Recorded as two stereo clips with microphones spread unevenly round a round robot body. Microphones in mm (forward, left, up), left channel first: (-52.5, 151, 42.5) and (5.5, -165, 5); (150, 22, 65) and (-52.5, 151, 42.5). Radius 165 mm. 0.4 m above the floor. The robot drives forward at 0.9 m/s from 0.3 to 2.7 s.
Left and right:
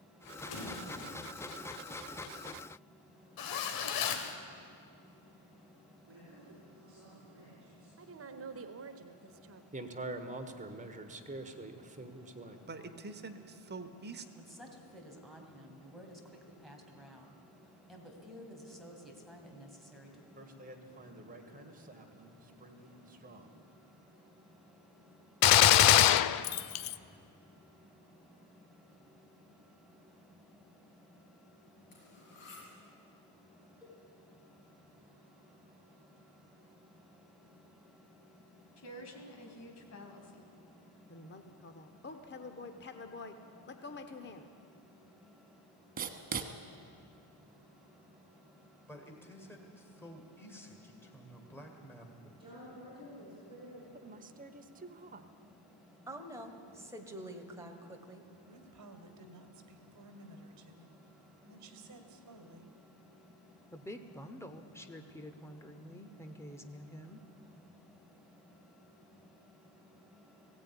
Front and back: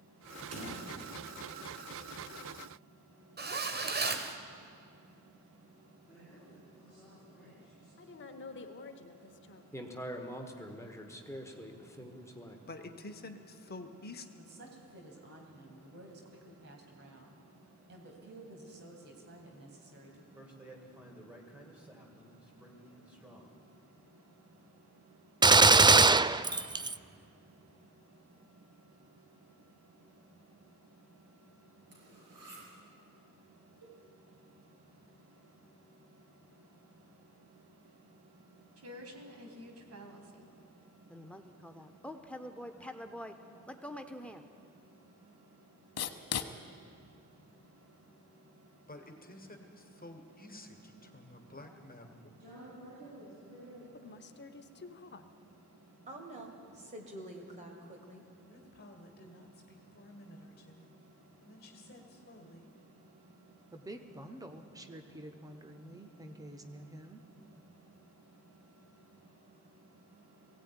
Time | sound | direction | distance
0.5 | a door slam | 135° left | 4.5 m
3.4 | a zipper | 110° left | 1.6 m
6.1 | a man speaking | 125° right | 7 m
8.0 | a woman speaking | 60° right | 1.1 m
9.7 | a man speaking | 110° right | 1.3 m
12.7 | a man speaking | 60° right | 1.2 m
14.3 | a woman speaking | 165° right | 2.5 m
20.4 | a man speaking | 135° right | 2 m
25.4 | a gunshot | 80° left | 0.6 m
31.9 | cutlery clinking | 130° left | 6 m
33.8 | a cowbell | straight behind | 5.5 m
38.8 | a woman speaking | 145° left | 3 m
41.1 | a woman speaking | 60° left | 1.1 m
46.0 | writing | 15° right | 0.9 m
48.9 | a man speaking | 15° left | 2 m
52.4 | a woman speaking | 155° right | 5 m
53.9 | a woman speaking | 45° right | 1.0 m
56.1 | a woman speaking | 155° right | 2 m
58.4 | a woman speaking | 85° right | 2 m
63.7 | a woman speaking | 175° right | 1.1 m